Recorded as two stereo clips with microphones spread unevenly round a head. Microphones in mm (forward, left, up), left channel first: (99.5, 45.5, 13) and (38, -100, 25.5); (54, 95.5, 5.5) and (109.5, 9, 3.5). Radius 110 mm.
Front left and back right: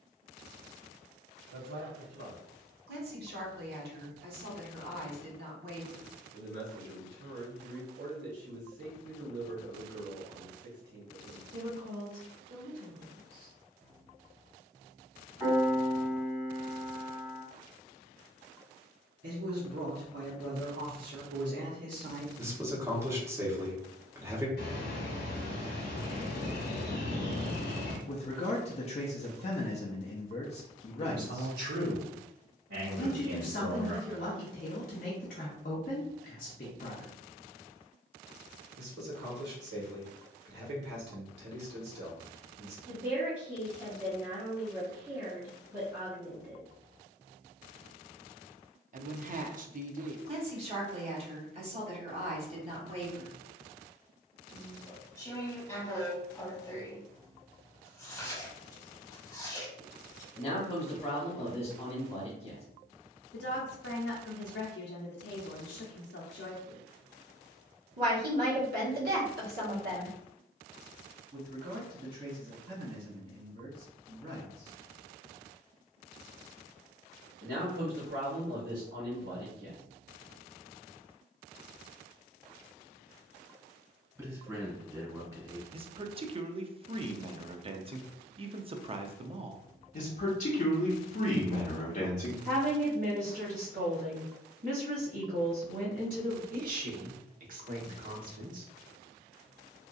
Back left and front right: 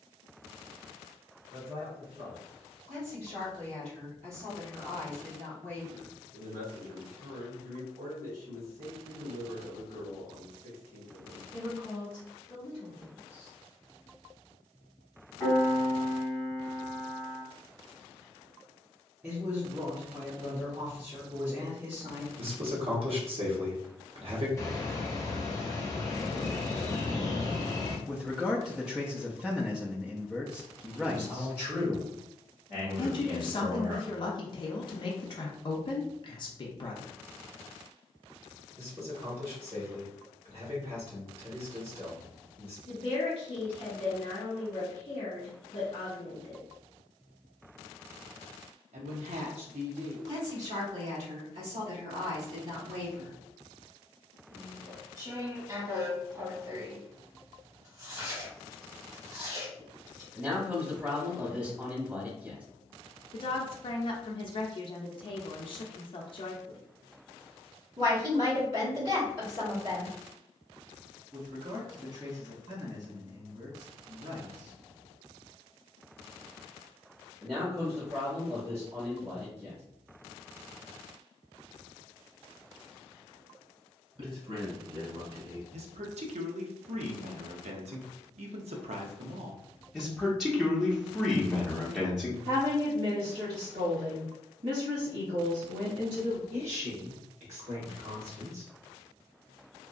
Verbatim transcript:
Glancing sharply at her, I saw that her eyes did not waver. In the message of return, he reported that she was safely delivered of a girl on the sixteenth of April. They were called the Little Ones. It was brought by a brother officer who was at his side. This was accomplished safely, but having... With regard to the traces of feminism in inverts, he writes... It's all true. Can't you do something with your lucky tail to make the trap open? Asked Big Brother. This was accomplished safely, but having passed him, Teddy stood still. The barricade had been not only repaired, but augmented. And when hatched, B D. Glancing sharply at her, I saw that her eyes did not waver. Showing you Emperor part thirty. Now comes the problem of this uninvited guest. The dog sprang up from his refuge under the table and shook himself joyfully. Why, he might have been the death of some of them. With regard to the traces of feminism in inverts, he writes... Now comes the problem of this uninvited guest. But his friend interrupted. His particularly free manner of dancing even surprised them all. His particularly free manner of dancing. Having administered a scolding, Mistress Eagles went into the... Is she? Exclaimed Constance.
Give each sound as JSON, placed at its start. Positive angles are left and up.
{"t": 1.5, "sound": "a man speaking", "azimuth_deg": -110, "distance_m": 0.7}
{"t": 2.9, "sound": "a woman speaking", "azimuth_deg": -105, "distance_m": 1.0}
{"t": 6.3, "sound": "a man speaking", "azimuth_deg": -110, "distance_m": 1.6}
{"t": 11.5, "sound": "a woman speaking", "azimuth_deg": -170, "distance_m": 0.7}
{"t": 15.4, "sound": "a piano", "azimuth_deg": 165, "distance_m": 1.6}
{"t": 19.2, "sound": "a man speaking", "azimuth_deg": -140, "distance_m": 0.8}
{"t": 22.4, "sound": "a man speaking", "azimuth_deg": -45, "distance_m": 1.0}
{"t": 24.6, "sound": "a bird", "azimuth_deg": 65, "distance_m": 0.8}
{"t": 28.1, "sound": "a man speaking", "azimuth_deg": 25, "distance_m": 0.5}
{"t": 31.0, "sound": "a man speaking", "azimuth_deg": -140, "distance_m": 0.7}
{"t": 33.0, "sound": "a woman speaking", "azimuth_deg": 100, "distance_m": 0.5}
{"t": 38.8, "sound": "a man speaking", "azimuth_deg": -120, "distance_m": 1.1}
{"t": 42.9, "sound": "a woman speaking", "azimuth_deg": 165, "distance_m": 0.7}
{"t": 48.9, "sound": "a woman speaking", "azimuth_deg": -75, "distance_m": 0.6}
{"t": 50.3, "sound": "a woman speaking", "azimuth_deg": -65, "distance_m": 1.3}
{"t": 54.5, "sound": "chewing", "azimuth_deg": -5, "distance_m": 1.1}
{"t": 60.4, "sound": "a man speaking", "azimuth_deg": 20, "distance_m": 0.9}
{"t": 63.3, "sound": "a woman speaking", "azimuth_deg": 80, "distance_m": 0.5}
{"t": 68.0, "sound": "a woman speaking", "azimuth_deg": -100, "distance_m": 1.3}
{"t": 71.3, "sound": "a man speaking", "azimuth_deg": -110, "distance_m": 1.8}
{"t": 77.4, "sound": "a man speaking", "azimuth_deg": -120, "distance_m": 1.2}
{"t": 84.2, "sound": "a man speaking", "azimuth_deg": -45, "distance_m": 1.8}
{"t": 85.7, "sound": "a man speaking", "azimuth_deg": -55, "distance_m": 0.5}
{"t": 89.9, "sound": "a man speaking", "azimuth_deg": 35, "distance_m": 0.8}
{"t": 92.5, "sound": "a woman speaking", "azimuth_deg": -85, "distance_m": 1.5}
{"t": 96.5, "sound": "a woman speaking", "azimuth_deg": -85, "distance_m": 0.9}